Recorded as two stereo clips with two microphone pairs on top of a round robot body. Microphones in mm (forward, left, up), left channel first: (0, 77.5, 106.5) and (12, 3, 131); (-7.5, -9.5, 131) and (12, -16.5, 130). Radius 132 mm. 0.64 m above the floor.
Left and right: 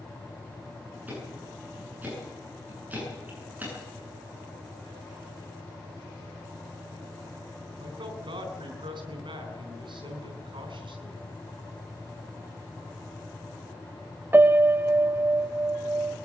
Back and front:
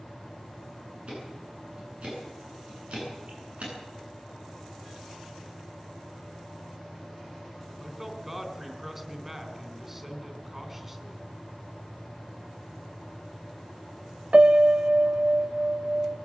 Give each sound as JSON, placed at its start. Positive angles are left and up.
{"t": 1.1, "sound": "ticking", "azimuth_deg": -10, "distance_m": 9.0}
{"t": 7.8, "sound": "a man speaking", "azimuth_deg": -100, "distance_m": 4.0}
{"t": 14.3, "sound": "a piano", "azimuth_deg": -15, "distance_m": 0.7}